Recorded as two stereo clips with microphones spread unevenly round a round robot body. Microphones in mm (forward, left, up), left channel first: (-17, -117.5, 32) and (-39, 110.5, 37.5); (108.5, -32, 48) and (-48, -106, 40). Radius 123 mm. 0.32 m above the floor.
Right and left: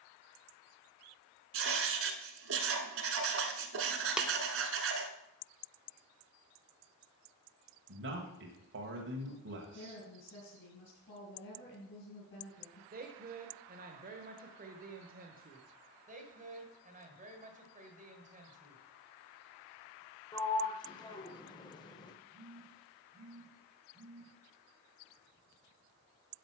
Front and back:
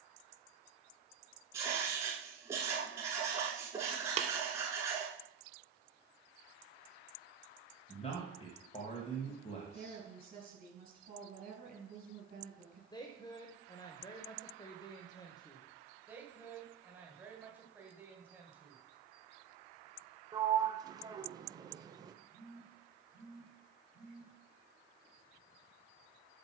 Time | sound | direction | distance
1.5 | writing | 125° left | 1.1 m
4.2 | tapping | straight behind | 0.7 m
7.9 | a man speaking | 80° left | 1.5 m
9.7 | a woman speaking | 120° right | 5.5 m
12.9 | a woman speaking | 80° left | 1.0 m
16.1 | a woman speaking | 130° left | 1.9 m
20.3 | a sliding door | 130° right | 1.0 m
22.3 | a phone buzzing | 60° left | 6 m